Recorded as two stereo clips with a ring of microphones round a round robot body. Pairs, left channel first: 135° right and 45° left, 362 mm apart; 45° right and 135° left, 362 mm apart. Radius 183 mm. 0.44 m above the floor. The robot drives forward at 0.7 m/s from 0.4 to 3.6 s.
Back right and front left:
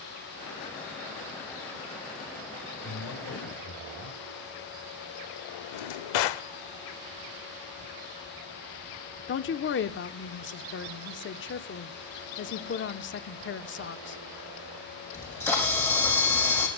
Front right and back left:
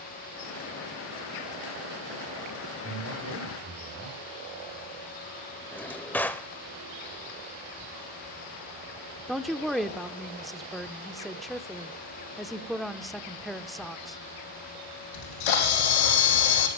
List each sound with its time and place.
2.8 s a man speaking: 170° right, 3.5 m; by 4.2 s 175° right, 4 m
5.7 s a drawer: 130° right, 0.9 m
9.3 s a woman speaking: 135° right, 0.8 m
15.1 s a camera shutter: 50° right, 6 m